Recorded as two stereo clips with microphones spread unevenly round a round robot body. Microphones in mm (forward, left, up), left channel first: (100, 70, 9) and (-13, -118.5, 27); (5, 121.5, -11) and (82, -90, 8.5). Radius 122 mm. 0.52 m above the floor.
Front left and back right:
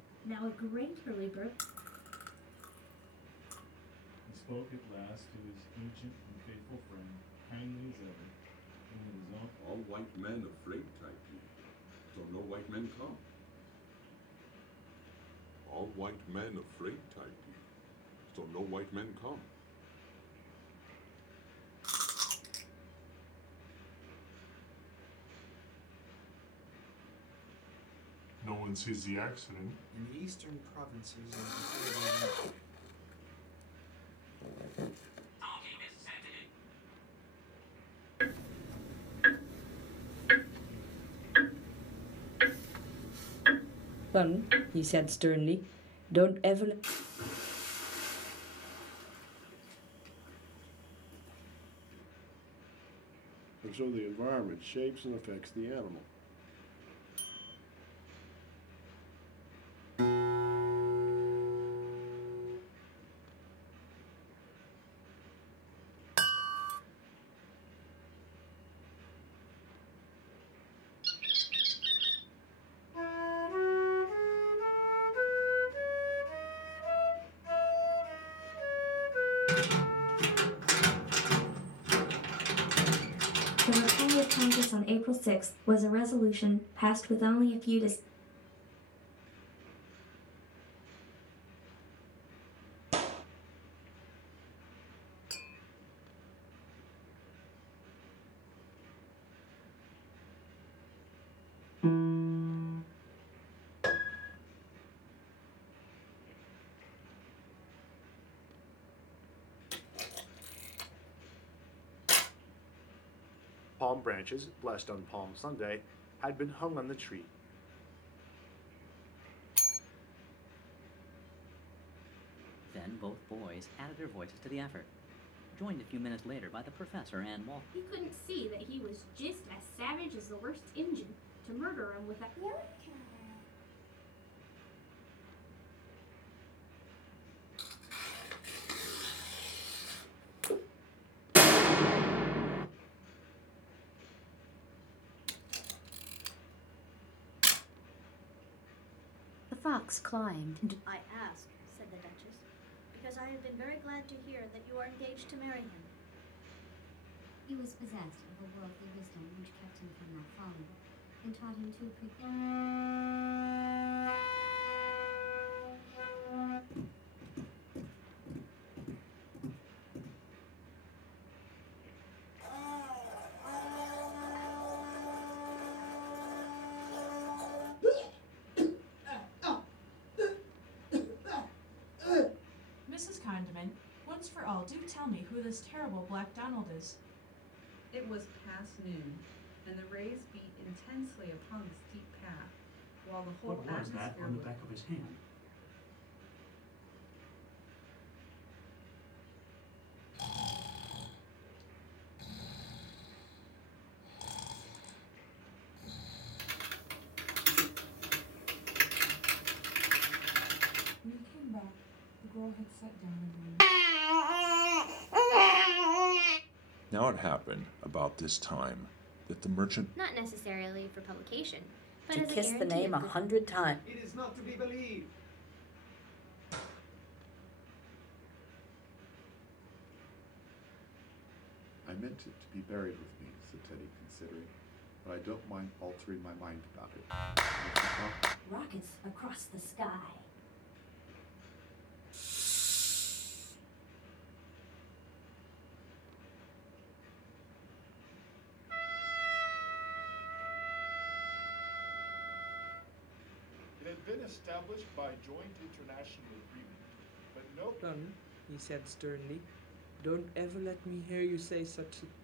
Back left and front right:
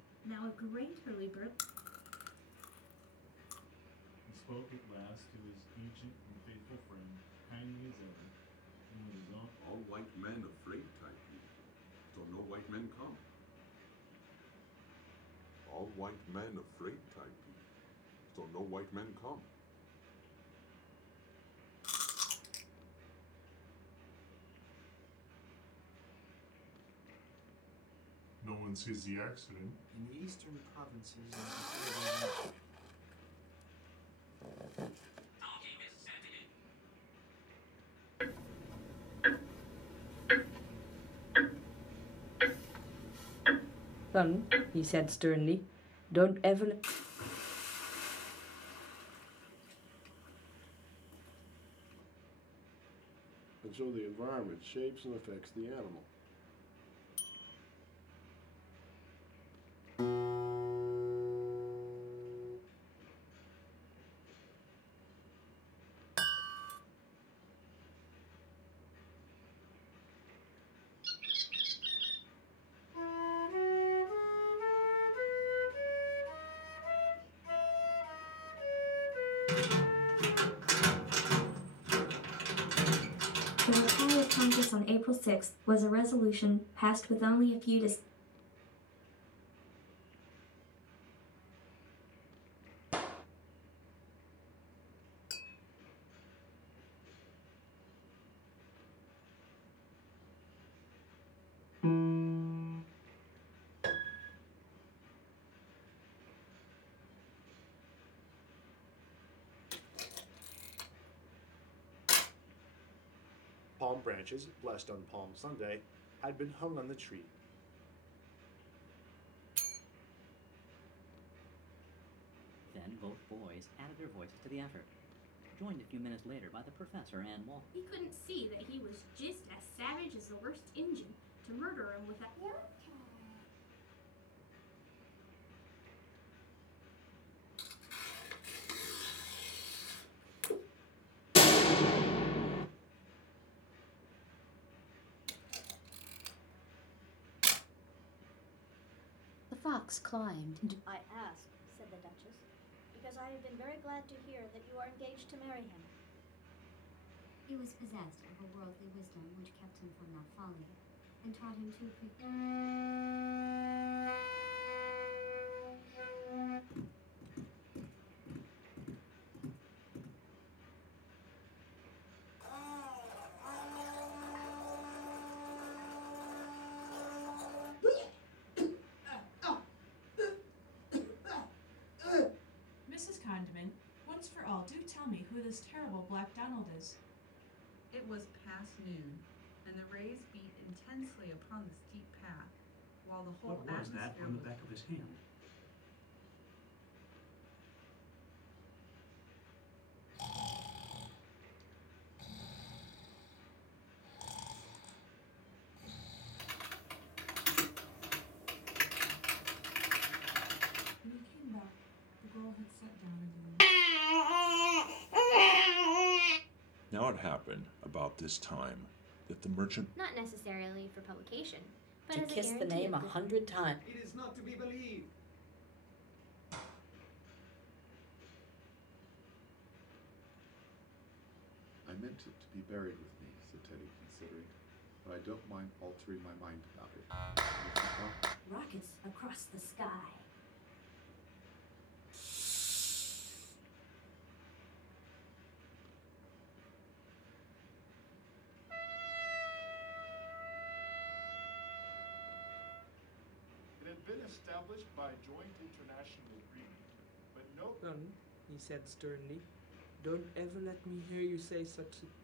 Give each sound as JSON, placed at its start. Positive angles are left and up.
{"t": 0.2, "sound": "a woman speaking", "azimuth_deg": 110, "distance_m": 5.0}
{"t": 1.6, "sound": "chewing", "azimuth_deg": 140, "distance_m": 1.1}
{"t": 4.3, "sound": "a man speaking", "azimuth_deg": 115, "distance_m": 3.0}
{"t": 9.6, "sound": "a man speaking", "azimuth_deg": 110, "distance_m": 5.5}
{"t": 15.7, "sound": "a man speaking", "azimuth_deg": 175, "distance_m": 1.1}
{"t": 21.8, "sound": "chewing", "azimuth_deg": 165, "distance_m": 1.4}
{"t": 28.4, "sound": "a man speaking", "azimuth_deg": -55, "distance_m": 3.0}
{"t": 29.9, "sound": "a man speaking", "azimuth_deg": -85, "distance_m": 1.8}
{"t": 31.3, "sound": "a zipper", "azimuth_deg": 20, "distance_m": 0.9}
{"t": 35.4, "sound": "whispering", "azimuth_deg": 140, "distance_m": 5.0}
{"t": 38.2, "sound": "ticking", "azimuth_deg": -160, "distance_m": 1.3}
{"t": 44.1, "sound": "a woman speaking", "azimuth_deg": -160, "distance_m": 0.8}
{"t": 46.8, "sound": "a splash", "azimuth_deg": 115, "distance_m": 5.5}
{"t": 53.6, "sound": "a man speaking", "azimuth_deg": -120, "distance_m": 0.9}
{"t": 57.2, "sound": "a bell", "azimuth_deg": 145, "distance_m": 1.7}
{"t": 60.0, "sound": "a guitar", "azimuth_deg": -175, "distance_m": 1.2}
{"t": 66.2, "sound": "a chime", "azimuth_deg": -115, "distance_m": 0.7}
{"t": 71.0, "sound": "a bird", "azimuth_deg": -125, "distance_m": 2.0}
{"t": 72.9, "sound": "a flute", "azimuth_deg": 135, "distance_m": 4.0}
{"t": 79.5, "sound": "a rattle", "azimuth_deg": -105, "distance_m": 2.0}
{"t": 83.7, "sound": "a woman speaking", "azimuth_deg": 125, "distance_m": 5.5}
{"t": 92.9, "sound": "a gunshot", "azimuth_deg": -155, "distance_m": 0.5}
{"t": 95.3, "sound": "tapping", "azimuth_deg": 155, "distance_m": 3.5}
{"t": 101.8, "sound": "a piano", "azimuth_deg": 120, "distance_m": 5.0}
{"t": 103.8, "sound": "a piano", "azimuth_deg": -30, "distance_m": 1.4}
{"t": 109.7, "sound": "a camera shutter", "azimuth_deg": 125, "distance_m": 5.0}
{"t": 113.8, "sound": "a man speaking", "azimuth_deg": -15, "distance_m": 1.1}
{"t": 119.6, "sound": "a bell", "azimuth_deg": -35, "distance_m": 1.7}
{"t": 122.7, "sound": "a man speaking", "azimuth_deg": -25, "distance_m": 0.8}
{"t": 127.7, "sound": "a woman speaking", "azimuth_deg": 145, "distance_m": 5.5}
{"t": 132.4, "sound": "a child speaking", "azimuth_deg": -60, "distance_m": 1.4}
{"t": 137.6, "sound": "tearing paper", "azimuth_deg": 150, "distance_m": 4.0}
{"t": 141.3, "sound": "a door slam", "azimuth_deg": 155, "distance_m": 0.7}
{"t": 145.3, "sound": "a camera shutter", "azimuth_deg": -95, "distance_m": 3.5}
{"t": 149.5, "sound": "a woman speaking", "azimuth_deg": 110, "distance_m": 0.9}
{"t": 150.9, "sound": "a woman speaking", "azimuth_deg": -135, "distance_m": 1.5}
{"t": 157.5, "sound": "a woman speaking", "azimuth_deg": 115, "distance_m": 3.5}
{"t": 162.2, "sound": "a flute", "azimuth_deg": 105, "distance_m": 0.8}
{"t": 166.7, "sound": "tapping", "azimuth_deg": 135, "distance_m": 5.5}
{"t": 172.4, "sound": "a blender", "azimuth_deg": 125, "distance_m": 5.0}
{"t": 177.8, "sound": "a shout", "azimuth_deg": 125, "distance_m": 5.5}
{"t": 182.9, "sound": "a woman speaking", "azimuth_deg": 165, "distance_m": 3.5}
{"t": 187.9, "sound": "a woman speaking", "azimuth_deg": 130, "distance_m": 6.0}
{"t": 193.5, "sound": "a man speaking", "azimuth_deg": 140, "distance_m": 5.5}
{"t": 200.1, "sound": "snoring", "azimuth_deg": 80, "distance_m": 1.6}
{"t": 206.4, "sound": "typing on a keyboard", "azimuth_deg": -165, "distance_m": 2.5}
{"t": 211.0, "sound": "a woman speaking", "azimuth_deg": 130, "distance_m": 5.0}
{"t": 213.6, "sound": "a baby crying", "azimuth_deg": 165, "distance_m": 0.9}
{"t": 216.9, "sound": "a man speaking", "azimuth_deg": -80, "distance_m": 0.7}
{"t": 220.0, "sound": "a woman speaking", "azimuth_deg": -105, "distance_m": 1.3}
{"t": 222.1, "sound": "a man speaking", "azimuth_deg": -15, "distance_m": 1.3}
{"t": 223.8, "sound": "a man speaking", "azimuth_deg": 140, "distance_m": 5.0}
{"t": 226.5, "sound": "a gunshot", "azimuth_deg": -90, "distance_m": 3.0}
{"t": 231.8, "sound": "a man speaking", "azimuth_deg": -45, "distance_m": 1.1}
{"t": 237.1, "sound": "a clap", "azimuth_deg": -20, "distance_m": 0.6}
{"t": 238.4, "sound": "a woman speaking", "azimuth_deg": 130, "distance_m": 4.0}
{"t": 242.1, "sound": "a hiss", "azimuth_deg": -135, "distance_m": 2.5}
{"t": 248.7, "sound": "a trumpet", "azimuth_deg": -120, "distance_m": 2.5}
{"t": 253.8, "sound": "a man speaking", "azimuth_deg": -75, "distance_m": 2.5}
{"t": 257.8, "sound": "a woman speaking", "azimuth_deg": -95, "distance_m": 1.0}